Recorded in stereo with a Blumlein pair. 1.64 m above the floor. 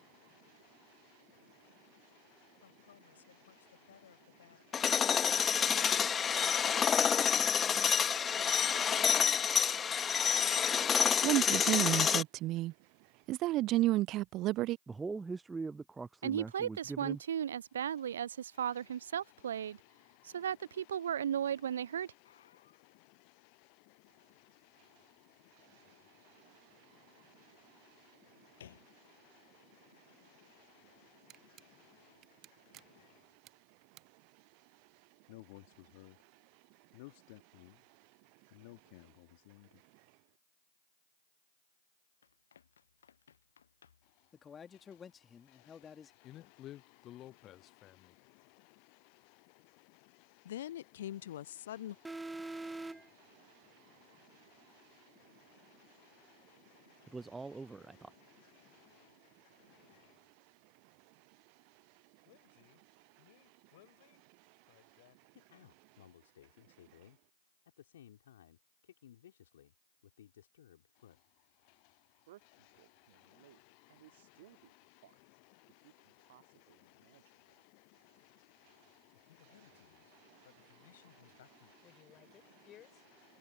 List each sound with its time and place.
2.6 s a woman speaking: 65° left
4.7 s hammering: 20° left
11.2 s a woman speaking: 35° right
14.9 s a man speaking: 15° right
16.2 s a woman speaking: 65° right
22.2 s a squeak: 65° left
28.6 s a thud: 60° left
31.3 s a camera shutter: 35° right
35.3 s a man speaking: 50° left
42.2 s running footsteps: 70° left
44.3 s a man speaking: 20° left
46.2 s a man speaking: 30° left
50.5 s a woman speaking: 60° left
52.0 s an alarm: 10° right
57.1 s a man speaking: 10° right
62.2 s a man speaking: 55° left
65.3 s a man speaking: 60° left
72.3 s a man speaking: 55° right
79.1 s a man speaking: 60° left
81.8 s a woman speaking: 30° left